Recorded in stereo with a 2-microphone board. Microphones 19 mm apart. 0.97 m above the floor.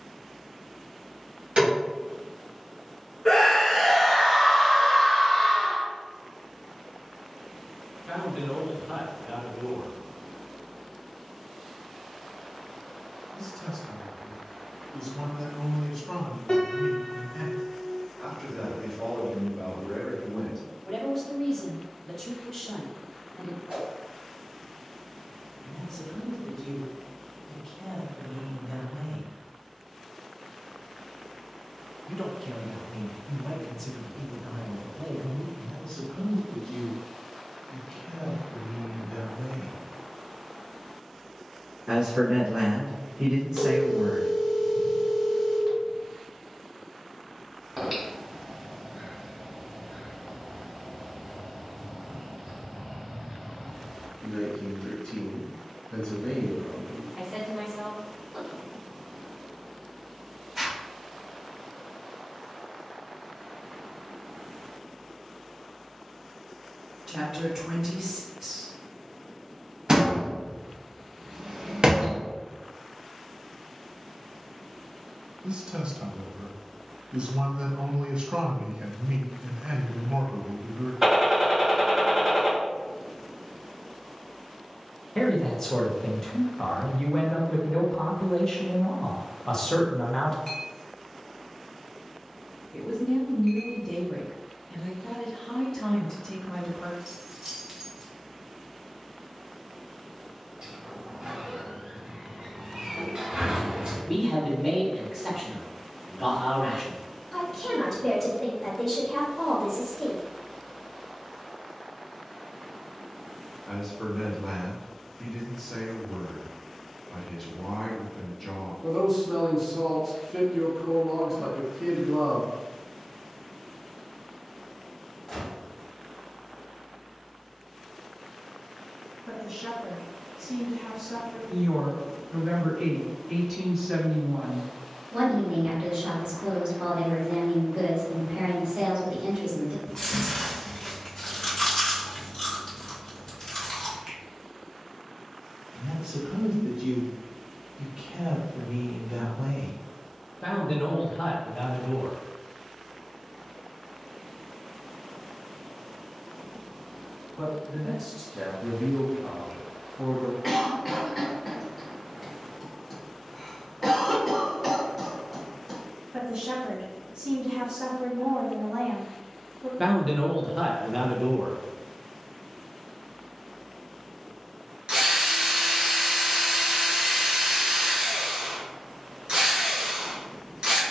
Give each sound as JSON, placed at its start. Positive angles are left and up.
{"t": 1.6, "sound": "a snare drum", "side_deg": -70, "distance_m": 1.3}
{"t": 3.2, "sound": "a scream", "side_deg": 25, "distance_m": 0.9}
{"t": 8.1, "sound": "a man speaking", "side_deg": -10, "distance_m": 1.6}
{"t": 13.3, "sound": "a man speaking", "side_deg": 35, "distance_m": 0.8}
{"t": 16.5, "sound": "a piano", "side_deg": 60, "distance_m": 0.6}
{"t": 18.2, "sound": "a man speaking", "side_deg": 25, "distance_m": 0.9}
{"t": 20.8, "sound": "a woman speaking", "side_deg": 5, "distance_m": 0.8}
{"t": 23.7, "sound": "a whoosh", "side_deg": -80, "distance_m": 1.4}
{"t": 25.6, "sound": "a man speaking", "side_deg": 25, "distance_m": 0.8}
{"t": 32.1, "sound": "a man speaking", "side_deg": 10, "distance_m": 0.6}
{"t": 35.6, "sound": "a man speaking", "side_deg": 45, "distance_m": 1.1}
{"t": 41.9, "sound": "a man speaking", "side_deg": -35, "distance_m": 0.7}
{"t": 43.6, "sound": "a phone ringing", "side_deg": -20, "distance_m": 1.5}
{"t": 47.8, "sound": "breathing", "side_deg": -15, "distance_m": 1.1}
{"t": 54.2, "sound": "a man speaking", "side_deg": 65, "distance_m": 1.3}
{"t": 57.2, "sound": "a woman speaking", "side_deg": -25, "distance_m": 1.0}
{"t": 60.5, "sound": "a zipper", "side_deg": -10, "distance_m": 0.9}
{"t": 67.1, "sound": "a woman speaking", "side_deg": -20, "distance_m": 0.8}
{"t": 69.9, "sound": "a door slam", "side_deg": -35, "distance_m": 0.5}
{"t": 75.4, "sound": "a man speaking", "side_deg": -55, "distance_m": 0.5}
{"t": 81.0, "sound": "a gunshot", "side_deg": -25, "distance_m": 1.5}
{"t": 85.2, "sound": "a man speaking", "side_deg": 25, "distance_m": 0.6}
{"t": 90.5, "sound": "a clink", "side_deg": 20, "distance_m": 0.7}
{"t": 92.7, "sound": "a woman speaking", "side_deg": 20, "distance_m": 0.5}
{"t": 97.0, "sound": "keys jangling", "side_deg": -20, "distance_m": 0.9}
{"t": 100.6, "sound": "a sliding door", "side_deg": -50, "distance_m": 1.1}
{"t": 104.0, "sound": "a man speaking", "side_deg": 0, "distance_m": 1.3}
{"t": 107.3, "sound": "a woman speaking", "side_deg": -5, "distance_m": 1.0}
{"t": 113.7, "sound": "a man speaking", "side_deg": 5, "distance_m": 0.8}
{"t": 118.8, "sound": "a man speaking", "side_deg": -5, "distance_m": 0.8}
{"t": 125.3, "sound": "a gunshot", "side_deg": 20, "distance_m": 1.1}
{"t": 129.3, "sound": "a woman speaking", "side_deg": -20, "distance_m": 1.6}
{"t": 131.5, "sound": "a woman speaking", "side_deg": -5, "distance_m": 1.5}
{"t": 135.1, "sound": "a woman speaking", "side_deg": -55, "distance_m": 1.2}
{"t": 139.8, "sound": "chewing", "side_deg": 30, "distance_m": 1.3}
{"t": 144.1, "sound": "a finger snap", "side_deg": -30, "distance_m": 0.9}
{"t": 145.7, "sound": "a man speaking", "side_deg": -40, "distance_m": 1.2}
{"t": 150.4, "sound": "a man speaking", "side_deg": 55, "distance_m": 0.6}
{"t": 157.4, "sound": "a man speaking", "side_deg": 5, "distance_m": 1.4}
{"t": 160.4, "sound": "a cough", "side_deg": 5, "distance_m": 0.8}
{"t": 166.1, "sound": "a woman speaking", "side_deg": -75, "distance_m": 1.4}
{"t": 169.8, "sound": "a man speaking", "side_deg": -10, "distance_m": 0.5}
{"t": 174.9, "sound": "a drill", "side_deg": -65, "distance_m": 1.5}